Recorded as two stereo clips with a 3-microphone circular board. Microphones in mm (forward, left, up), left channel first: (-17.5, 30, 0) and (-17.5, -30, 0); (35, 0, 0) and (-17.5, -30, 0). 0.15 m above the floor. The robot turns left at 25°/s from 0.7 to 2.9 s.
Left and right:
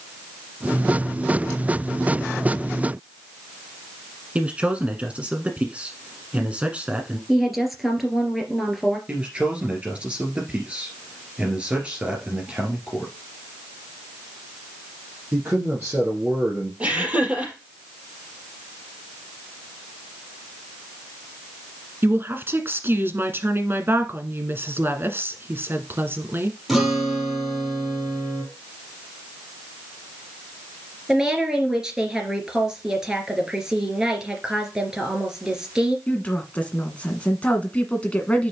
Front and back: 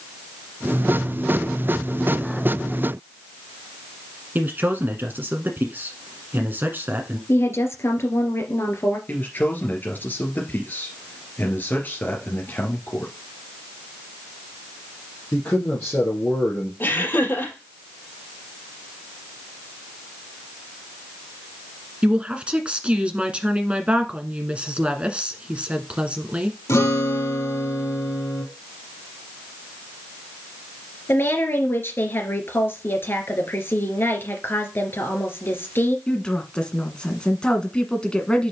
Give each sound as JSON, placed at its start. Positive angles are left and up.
{"t": 4.3, "sound": "a man speaking", "azimuth_deg": -140, "distance_m": 1.3}
{"t": 7.3, "sound": "a woman speaking", "azimuth_deg": 0, "distance_m": 2.5}
{"t": 9.1, "sound": "a man speaking", "azimuth_deg": -20, "distance_m": 2.5}
{"t": 15.3, "sound": "a man speaking", "azimuth_deg": -30, "distance_m": 3.0}
{"t": 16.8, "sound": "laughter", "azimuth_deg": -25, "distance_m": 4.0}
{"t": 22.0, "sound": "a woman speaking", "azimuth_deg": -90, "distance_m": 1.4}
{"t": 26.7, "sound": "a guitar", "azimuth_deg": -5, "distance_m": 3.5}
{"t": 31.1, "sound": "a woman speaking", "azimuth_deg": -10, "distance_m": 3.0}
{"t": 36.1, "sound": "a woman speaking", "azimuth_deg": 75, "distance_m": 1.5}